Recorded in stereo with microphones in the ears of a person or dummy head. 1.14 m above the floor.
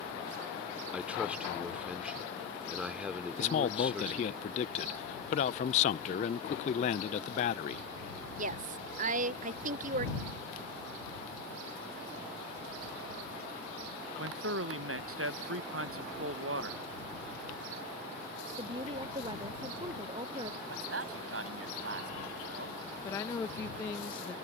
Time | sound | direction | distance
0.9 | a man speaking | 10° right (ahead or behind) | ?
3.4 | a man speaking | 40° left (ahead or behind) | ?
8.4 | a woman speaking | 40° right (ahead or behind) | ?
14.2 | a man speaking | 75° right (ahead or behind) | ?
18.6 | a woman speaking | 30° right (ahead or behind) | ?
20.6 | a man speaking | 85° right | ?
23.0 | a woman speaking | 30° left (ahead or behind) | ?